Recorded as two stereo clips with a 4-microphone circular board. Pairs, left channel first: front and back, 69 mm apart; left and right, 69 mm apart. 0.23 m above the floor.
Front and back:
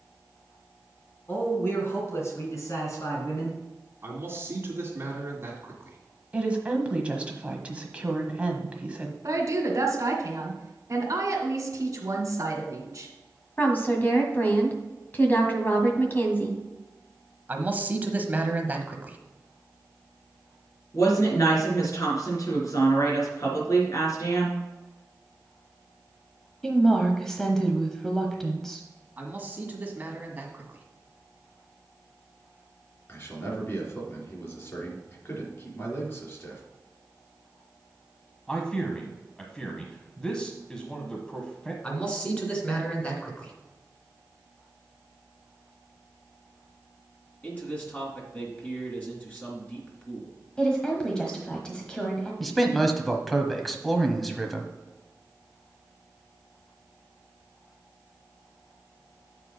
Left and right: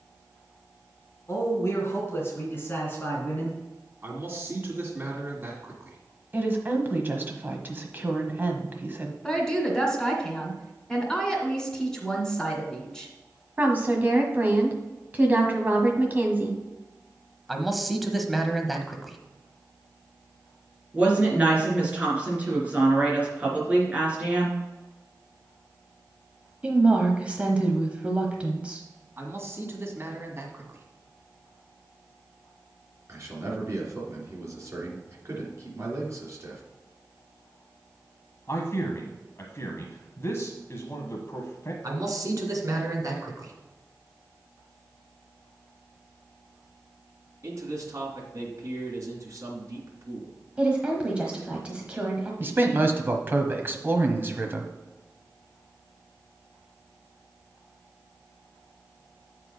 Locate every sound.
1.3 s a man speaking: 55° left, 3 m; by 3.6 s 25° left, 3.5 m
4.0 s a man speaking: 140° right, 2 m
6.3 s a woman speaking: 125° right, 1.3 m
9.2 s a woman speaking: 170° left, 1.6 m
13.6 s a woman speaking: 45° right, 1.6 m
17.5 s a man speaking: straight behind, 1.0 m
20.9 s a woman speaking: 25° right, 3.5 m
26.6 s a woman speaking: 70° right, 1.0 m
29.2 s a man speaking: 125° right, 1.9 m
33.1 s a man speaking: 45° right, 3.5 m
38.5 s a man speaking: 75° left, 1.2 m
41.8 s a man speaking: 70° right, 2.5 m
47.4 s a man speaking: 60° right, 2.5 m
50.6 s a woman speaking: 55° right, 1.3 m
52.4 s a man speaking: 85° right, 1.2 m